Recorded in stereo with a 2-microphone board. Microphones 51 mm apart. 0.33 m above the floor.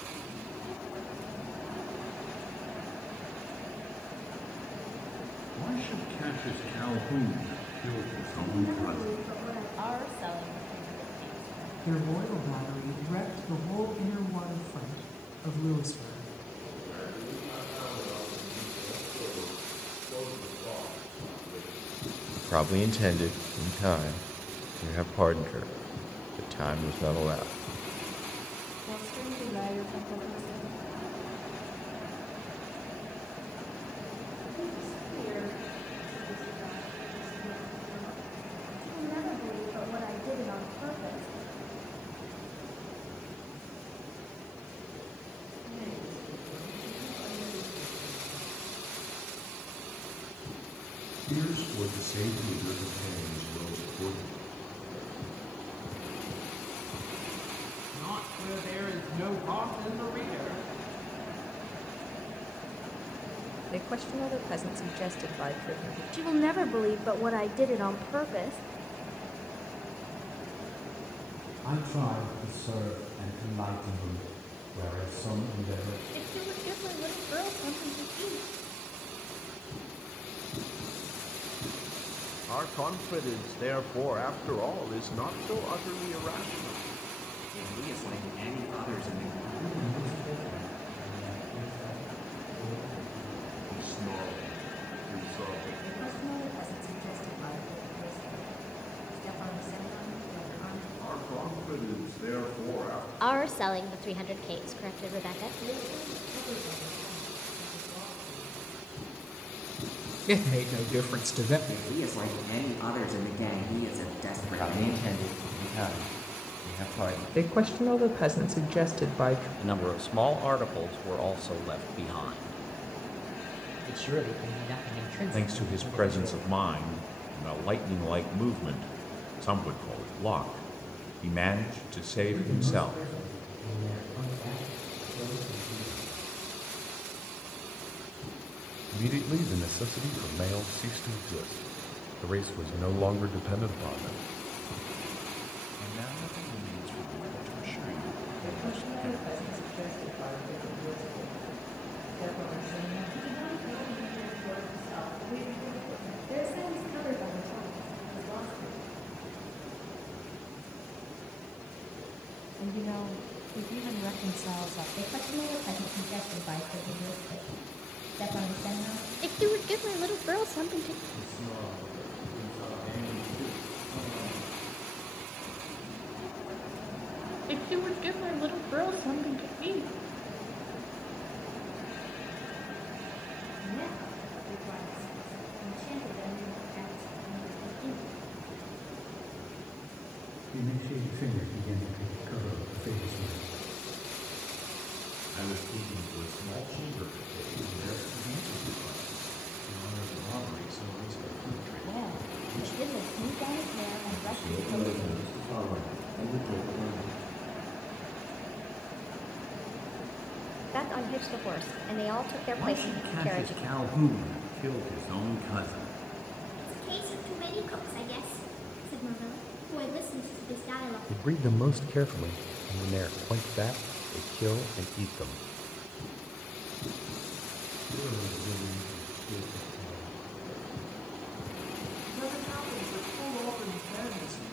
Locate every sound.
5.6 s a man speaking: 25° left (ahead or behind), 5.5 m; by 9.3 s 65° left (ahead or behind), 3.5 m
8.3 s a woman speaking: 75° right (ahead or behind), 4.5 m
9.8 s a woman speaking: 35° right (ahead or behind), 2 m
11.8 s a woman speaking: 70° left (ahead or behind), 3.5 m
16.8 s a man speaking: 15° left (ahead or behind), 9 m
22.4 s a man speaking: 5° right (ahead or behind), 0.9 m
28.9 s a woman speaking: 10° left (ahead or behind), 2.5 m
34.5 s a woman speaking: 15° left (ahead or behind), 8.5 m
38.8 s a woman speaking: 45° right (ahead or behind), 2.5 m
45.7 s a woman speaking: 20° right (ahead or behind), 5 m
51.3 s a man speaking: 60° left (ahead or behind), 3.5 m
57.9 s a woman speaking: 35° right (ahead or behind), 2 m
63.7 s a woman speaking: 5° left (ahead or behind), 0.8 m
66.1 s a woman speaking: 15° right (ahead or behind), 0.9 m
71.6 s a man speaking: 60° right (ahead or behind), 3 m
76.1 s a woman speaking: 50° left (ahead or behind), 1.6 m
82.5 s a man speaking: 25° left (ahead or behind), 1.0 m
87.5 s a man speaking: 5° left (ahead or behind), 5 m
89.4 s a man speaking: 15° left (ahead or behind), 9.5 m
93.7 s a man speaking: 25° right (ahead or behind), 3 m
95.8 s a woman speaking: 60° left (ahead or behind), 4 m
101.0 s a man speaking: 50° left (ahead or behind), 5.5 m
103.2 s a woman speaking: 15° left (ahead or behind), 0.9 m
105.6 s a woman speaking: 80° right, 6.5 m
110.3 s a woman speaking: 5° left (ahead or behind), 0.9 m
111.7 s a man speaking: 75° left (ahead or behind), 4 m
114.4 s a man speaking: 25° left (ahead or behind), 2.5 m
117.3 s a woman speaking: 20° right (ahead or behind), 0.9 m
119.6 s a man speaking: 15° left (ahead or behind), 1.1 m
123.9 s a man speaking: 15° right (ahead or behind), 1.4 m
125.3 s a man speaking: 15° left (ahead or behind), 1.1 m
132.2 s a man speaking: 5° right (ahead or behind), 10 m
138.9 s a man speaking: 25° right (ahead or behind), 1.1 m
145.8 s a man speaking: centre (ahead or behind), 1.8 m
148.4 s a woman speaking: 25° right (ahead or behind), 7 m
153.1 s a woman speaking: 30° right (ahead or behind), 8.5 m
156.3 s a woman speaking: 50° right (ahead or behind), 6.5 m
162.6 s a woman speaking: 60° left (ahead or behind), 1.7 m
165.0 s a woman speaking: 25° left (ahead or behind), 5.5 m
169.2 s a woman speaking: centre (ahead or behind), 0.8 m
171.1 s a man speaking: 45° left (ahead or behind), 4 m
177.5 s a woman speaking: 30° right (ahead or behind), 1.7 m
183.6 s a woman speaking: 15° left (ahead or behind), 5 m
190.5 s a man speaking: 70° right (ahead or behind), 6.5 m
195.3 s a man speaking: 60° right (ahead or behind), 4.5 m
198.1 s a man speaking: 5° right (ahead or behind), 3 m
201.8 s a woman speaking: 45° left (ahead or behind), 1.8 m
204.1 s a man speaking: 40° right (ahead or behind), 6.5 m
210.7 s a woman speaking: 25° left (ahead or behind), 1.6 m
212.6 s a man speaking: 45° right (ahead or behind), 3 m
216.6 s a woman speaking: 35° left (ahead or behind), 4 m
221.1 s a man speaking: 20° left (ahead or behind), 0.8 m
228.0 s a man speaking: 60° left (ahead or behind), 3 m
232.1 s a woman speaking: 15° left (ahead or behind), 4 m